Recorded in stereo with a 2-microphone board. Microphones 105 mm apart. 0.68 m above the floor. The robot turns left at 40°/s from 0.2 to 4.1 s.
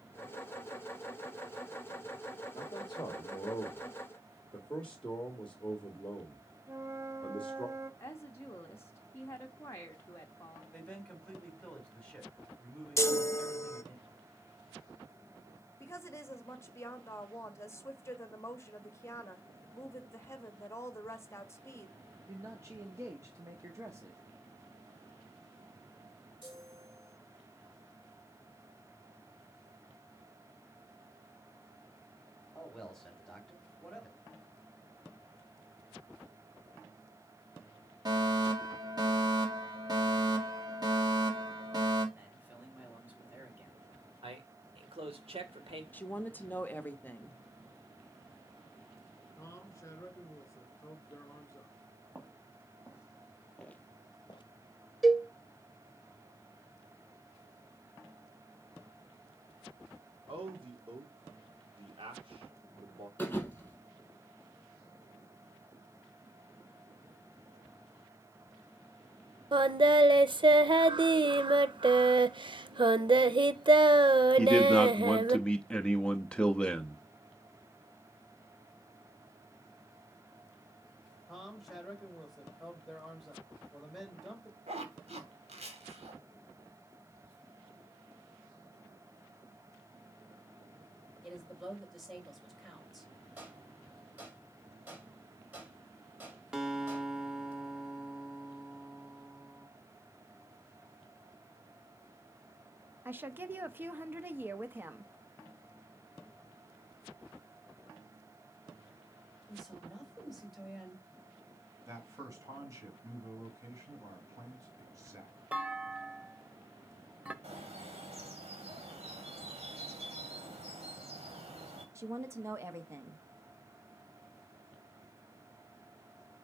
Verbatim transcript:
At that time, moreover, the first storm was overblown, and the strong... As a duelist, he had acquired who had fallen. They then completely pillaged the ship, removing everything in it. Because it is as much beyond our want as swifter than the motion of the Kiana, moveth the heaven that all the rest outspeed. Did not she engage to make your dresses? Oh, well, said the doctor. What of it? And filling my lungs with air again. I enclosed a check for payment. She wanted to know everything. Tom said Rebbe was to help their arms up. Oh, the oak, the ash, the bottle. He did not want to meet anyone till then. Tom, Shadrach, and Wilson held their arms up, while the men dumped it. It is the blow that disables which counts. I shall give you a few hundred a year with him. We saw nothing, Citoyen. That first Han ship knew the location of our planet exactly. She wanted to know everything.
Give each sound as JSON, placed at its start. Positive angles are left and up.
{"t": 2.5, "sound": "a man speaking", "side_deg": 45, "distance_m": 1.6}
{"t": 6.7, "sound": "a flute", "side_deg": -30, "distance_m": 0.6}
{"t": 8.0, "sound": "a woman speaking", "side_deg": 25, "distance_m": 0.8}
{"t": 10.7, "sound": "a man speaking", "side_deg": 10, "distance_m": 3.0}
{"t": 13.0, "sound": "a chime", "side_deg": 25, "distance_m": 0.5}
{"t": 15.8, "sound": "a woman speaking", "side_deg": 25, "distance_m": 1.2}
{"t": 22.3, "sound": "a man speaking", "side_deg": -25, "distance_m": 1.1}
{"t": 26.4, "sound": "a chime", "side_deg": -50, "distance_m": 3.0}
{"t": 32.5, "sound": "a man speaking", "side_deg": 5, "distance_m": 1.8}
{"t": 38.0, "sound": "a fire alarm", "side_deg": -40, "distance_m": 2.5}
{"t": 42.1, "sound": "a man speaking", "side_deg": -15, "distance_m": 3.0}
{"t": 44.2, "sound": "a man speaking", "side_deg": -60, "distance_m": 2.0}
{"t": 45.9, "sound": "a woman speaking", "side_deg": 20, "distance_m": 0.9}
{"t": 49.4, "sound": "a man speaking", "side_deg": 25, "distance_m": 2.5}
{"t": 52.1, "sound": "footsteps", "side_deg": -15, "distance_m": 2.5}
{"t": 55.0, "sound": "a cowbell", "side_deg": 0, "distance_m": 0.6}
{"t": 60.3, "sound": "a man speaking", "side_deg": -60, "distance_m": 2.0}
{"t": 63.2, "sound": "a thud", "side_deg": 15, "distance_m": 3.5}
{"t": 69.5, "sound": "singing", "side_deg": -50, "distance_m": 0.6}
{"t": 74.4, "sound": "a man speaking", "side_deg": 10, "distance_m": 0.6}
{"t": 81.3, "sound": "a man speaking", "side_deg": 0, "distance_m": 3.5}
{"t": 84.7, "sound": "a zipper", "side_deg": -80, "distance_m": 2.0}
{"t": 87.1, "sound": "whispering", "side_deg": -15, "distance_m": 1.5}
{"t": 91.2, "sound": "a woman speaking", "side_deg": 0, "distance_m": 4.0}
{"t": 93.4, "sound": "a gunshot", "side_deg": -15, "distance_m": 4.5}
{"t": 96.5, "sound": "a guitar", "side_deg": -5, "distance_m": 1.1}
{"t": 103.0, "sound": "a woman speaking", "side_deg": -20, "distance_m": 0.6}
{"t": 109.5, "sound": "a woman speaking", "side_deg": 0, "distance_m": 4.0}
{"t": 111.9, "sound": "a man speaking", "side_deg": -30, "distance_m": 3.5}
{"t": 115.5, "sound": "a clunk", "side_deg": -15, "distance_m": 0.8}
{"t": 117.4, "sound": "a bird", "side_deg": -75, "distance_m": 2.5}
{"t": 122.0, "sound": "a woman speaking", "side_deg": -25, "distance_m": 0.8}